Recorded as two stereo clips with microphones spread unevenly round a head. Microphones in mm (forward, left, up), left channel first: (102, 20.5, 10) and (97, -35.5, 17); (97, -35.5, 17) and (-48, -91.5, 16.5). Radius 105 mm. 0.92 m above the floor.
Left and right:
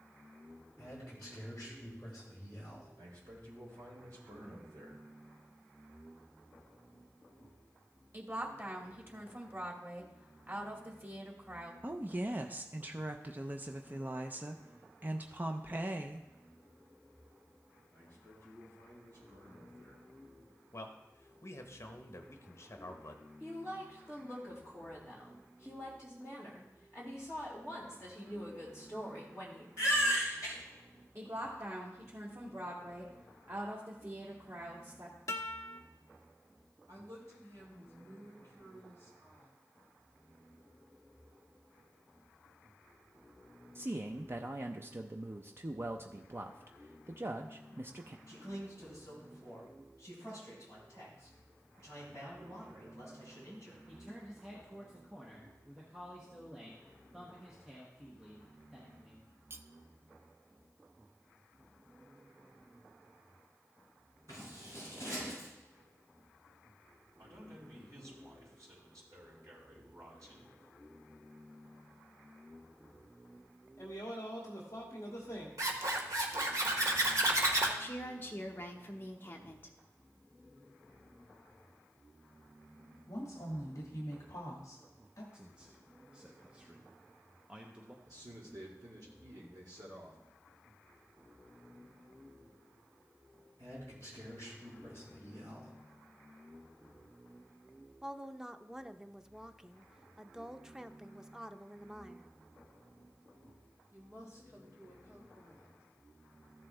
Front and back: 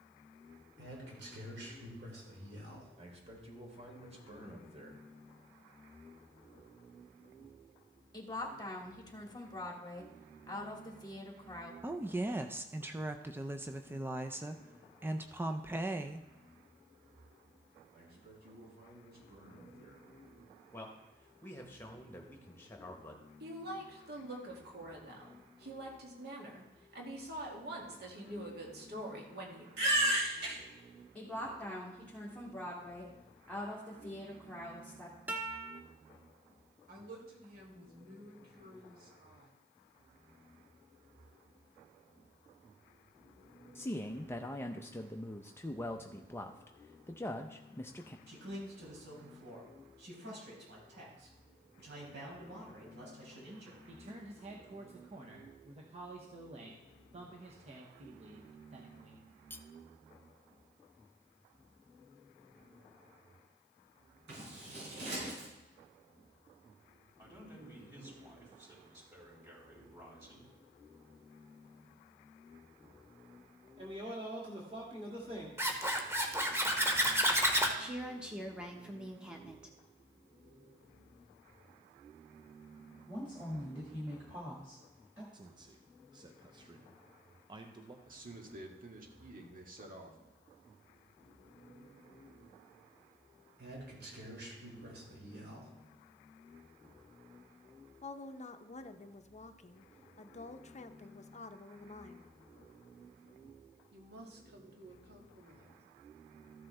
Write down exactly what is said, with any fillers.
Ed can scare she practically yell. I expect you will find Miss Byrne up there. A block down, he turned from Broadway, out of the theater crowd. Oh yes, interrupted Elizabeth Eliza. And Pompeii. I expect you will find Miss Byrne up there. Well, we have shown that we can shed our blood. He liked the look of Coronel. He liked his manner, and he saw at once that he knew a good story when he... A block down, he turned from Broadway, out of the theater crowd, stepped... I looked at him with a new curious eye. Seeing that I understood the moves too well to be bluffed, the judge, Mister Kent... She clings to the silken floor. She frustrates my text, which I am bound to moderate lest I should injure. He turned his head towards the corner, with the collie still laying, thumping his tail feebly, then echoing. I don't envy his wife, said Miss Berengaria, rising. And we owe it all to the flopping of the thing. Cheer on cheer rang from the encampment. Once only did he make pause. Excellency, said Hussein. I am delighted. As soon as they had finished eating, they set off. Ed can scare she practically yell. Although not one of them was walking, a dull trampling was audible in the mire. You must come to a compromise.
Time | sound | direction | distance
0.8 | a man speaking | 170° left | 3 m
3.0 | a man speaking | 110° right | 3 m
8.1 | a woman speaking | 45° right | 2.5 m
11.8 | a woman speaking | 100° right | 0.6 m
17.9 | a man speaking | 140° right | 6 m
20.7 | a man speaking | 95° left | 1.0 m
23.4 | a woman speaking | 175° right | 2 m
29.8 | a baby crying | 175° right | 3.5 m
31.1 | a woman speaking | 60° right | 2 m
35.3 | a guitar | 120° left | 0.6 m
36.9 | a woman speaking | 135° right | 3.5 m
43.8 | a man speaking | 50° right | 0.7 m
48.3 | a man speaking | 165° right | 5 m
53.9 | a man speaking | straight behind | 1.1 m
59.5 | cutlery clinking | 55° right | 0.7 m
64.3 | scissors | 160° right | 6 m
67.2 | a man speaking | 90° right | 4.5 m
73.8 | a man speaking | 135° left | 2 m
75.6 | a zipper | 85° right | 1.6 m
77.8 | a woman speaking | 120° left | 0.9 m
83.1 | a woman speaking | 120° left | 1.8 m
85.3 | a man speaking | 160° right | 0.8 m
88.1 | a man speaking | 130° right | 1.9 m
93.6 | a man speaking | 155° right | 4.5 m
98.0 | a woman speaking | 10° right | 0.8 m
103.9 | a woman speaking | 160° right | 1.8 m